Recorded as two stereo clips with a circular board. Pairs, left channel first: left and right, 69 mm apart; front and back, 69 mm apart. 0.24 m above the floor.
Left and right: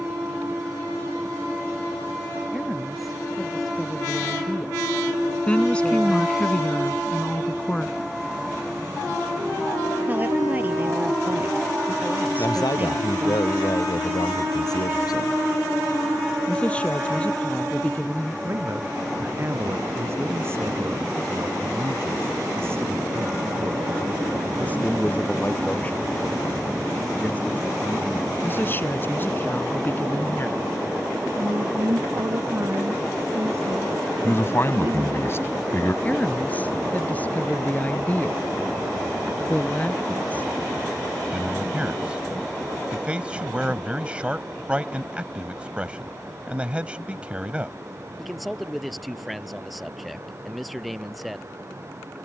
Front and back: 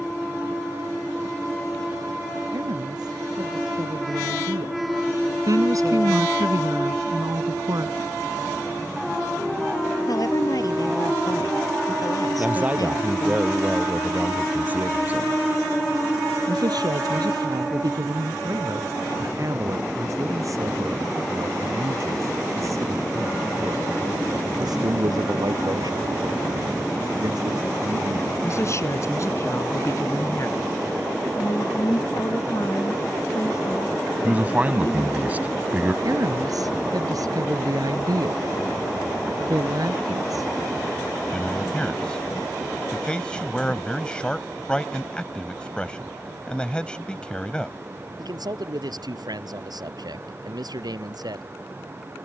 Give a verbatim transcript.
Then was King Mark heavier in all the court. However mighty they all fight, alas, Now they Zidoc cannot knew win. very well where the realm had concealed himself. With a shelter, the child will be given raiment, Amalek was then set in Ithra in Megis, the city of the court. The skin was of a light goshen, against which the king leaned. Missus Shadsman's child will be given hair. He was a fine-looking beast, bigger. Aramis had discovered the ideal, the rapids, in all appearance. The face should wear a very sharp, bright, and active expression, and the head should be carried up. He consulted with his two friends on the subject, and Mister Damon said,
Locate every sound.
2.5 s a woman speaking: 175° right; by 6.5 s 175° left
5.5 s a woman speaking: 165° left
10.1 s a woman speaking: 25° right
12.4 s a man speaking: 115° left
16.5 s a woman speaking: 165° left
18.4 s a man speaking: 140° right
24.6 s a man speaking: 160° left
28.4 s a woman speaking: 35° left
31.4 s a woman speaking: 40° right
34.2 s a man speaking: 125° left
36.0 s a woman speaking: 160° left
41.3 s a man speaking: 50° right
48.2 s a man speaking: straight behind